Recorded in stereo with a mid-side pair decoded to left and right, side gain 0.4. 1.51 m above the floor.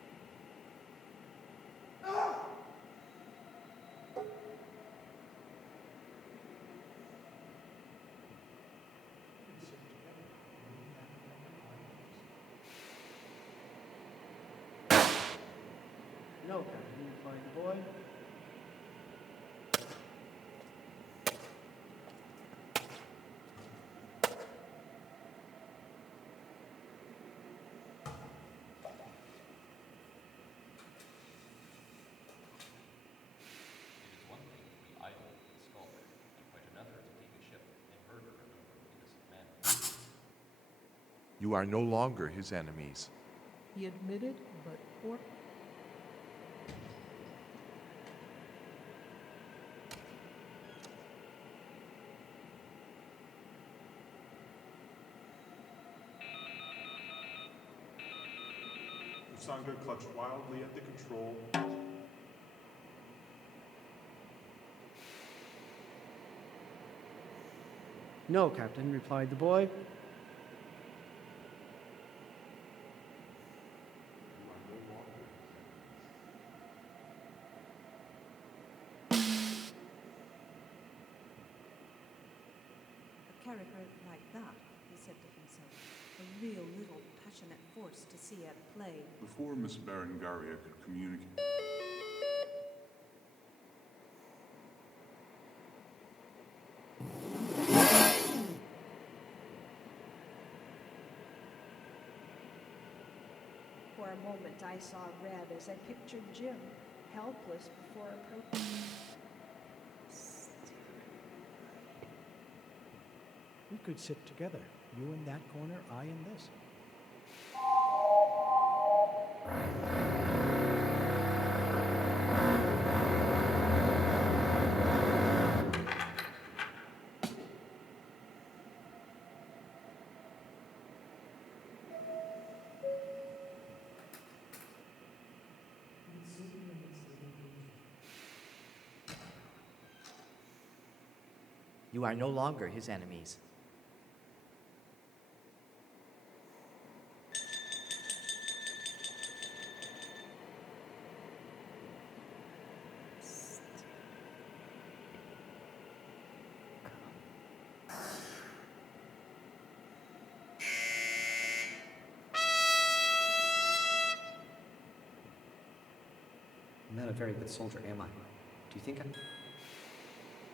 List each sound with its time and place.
2.0 s a shout: 50° left, 3 m
4.2 s dishes clattering: 45° right, 2.0 m
9.3 s a man speaking: 15° left, 8 m
14.9 s a gunshot: 50° right, 1.1 m
16.4 s a man speaking: 65° left, 3 m
19.7 s hammering: 50° right, 1.4 m
23.6 s a crack: 40° left, 5.5 m
28.1 s dishes clattering: 60° left, 4 m
34.0 s a man speaking: 15° left, 7.5 m
39.6 s writing: 25° left, 3.5 m
41.4 s a man speaking: 15° right, 0.7 m
43.8 s a woman speaking: 15° left, 1.7 m
46.6 s a thud: 65° left, 5.5 m
49.9 s a squeak: 25° right, 3 m
56.2 s dripping: 65° left, 1.2 m
59.3 s a man speaking: 50° left, 4.5 m
61.5 s a snare drum: 40° left, 1.1 m
68.3 s a man speaking: 70° right, 0.6 m
74.3 s a man speaking: 60° left, 3 m
79.1 s a snare drum: 35° right, 0.7 m
83.3 s a woman speaking: 15° left, 2.5 m
89.2 s a man speaking: 10° right, 3 m
91.4 s a doorbell: 40° left, 1.7 m
97.0 s a zipper: 20° left, 0.9 m
104.0 s a woman speaking: 40° left, 3 m
108.5 s a snare drum: 65° right, 0.6 m
110.1 s whispering: 70° right, 1.4 m
113.7 s a man speaking: 15° left, 1.0 m
117.5 s a siren: 20° left, 8 m
119.5 s a drill: 10° left, 5.5 m
125.7 s keys jangling: 65° left, 2.5 m
127.2 s a thud: 5° left, 3.5 m
131.9 s a chime: 65° left, 5.5 m
136.1 s a man speaking: 60° left, 6 m
139.1 s a squeak: 70° left, 8.5 m
141.9 s a man speaking: 35° right, 1.4 m
147.3 s tapping: 60° left, 6.5 m
153.2 s whispering: 65° left, 1.3 m
157.9 s a gunshot: 60° left, 5.5 m
160.6 s an alarm: 55° left, 8.5 m
162.3 s a trumpet: 20° left, 2 m
166.9 s a man speaking: 30° left, 3 m
169.1 s a chime: 20° left, 8 m